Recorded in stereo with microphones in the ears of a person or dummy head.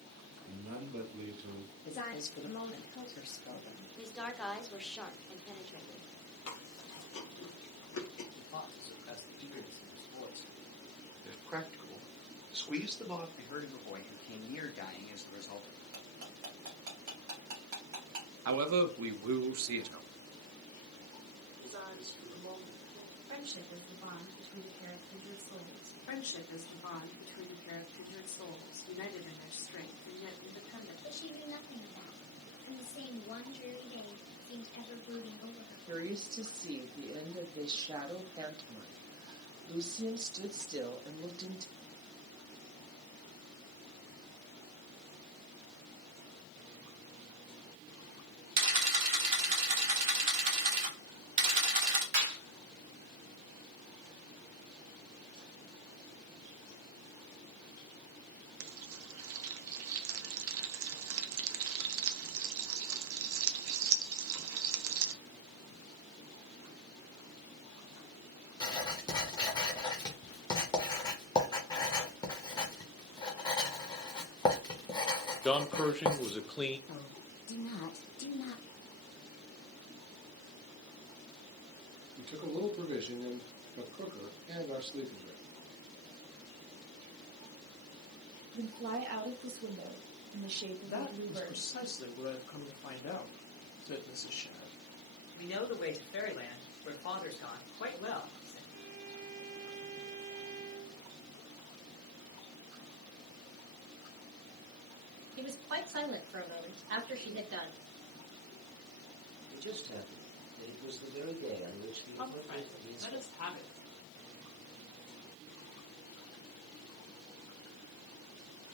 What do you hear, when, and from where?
0.5 s a man speaking: 65° right (ahead or behind), 1.7 m
1.9 s a woman speaking: 50° left (ahead or behind), 1.0 m
4.0 s a woman speaking: centre (ahead or behind), 0.6 m
6.5 s chewing: 75° left (ahead or behind), 1.0 m
8.3 s a man speaking: 65° left (ahead or behind), 1.2 m
11.2 s a man speaking: 5° right (ahead or behind), 0.9 m
13.4 s a man speaking: 45° left (ahead or behind), 0.6 m
15.9 s cutlery clinking: 50° right (ahead or behind), 1.4 m
18.4 s a man speaking: 75° right (ahead or behind), 0.5 m
21.6 s a woman speaking: 70° right (ahead or behind), 1.4 m
23.3 s a woman speaking: 80° right, 1.6 m
26.1 s a woman speaking: 70° left (ahead or behind), 1.1 m
31.0 s a woman speaking: 65° left (ahead or behind), 1.4 m
35.9 s a woman speaking: 20° right (ahead or behind), 0.7 m
48.6 s a camera shutter: 35° right (ahead or behind), 1.2 m
52.1 s a clap: 55° right (ahead or behind), 1.7 m
58.6 s frying: 70° right (ahead or behind), 0.6 m
68.6 s writing: 20° left (ahead or behind), 0.7 m
75.4 s a man speaking: 5° left (ahead or behind), 0.5 m
76.9 s a woman speaking: 60° left (ahead or behind), 0.5 m
82.2 s a man speaking: 25° right (ahead or behind), 0.8 m
88.5 s a woman speaking: 50° right (ahead or behind), 0.9 m
90.8 s a woman speaking: 55° left (ahead or behind), 0.7 m
95.3 s a man speaking: 60° left (ahead or behind), 1.1 m
98.7 s a violin: 45° right (ahead or behind), 0.8 m
105.4 s a woman speaking: 70° right (ahead or behind), 1.1 m
109.5 s a man speaking: 60° right (ahead or behind), 1.6 m
112.2 s a woman speaking: 80° left, 1.0 m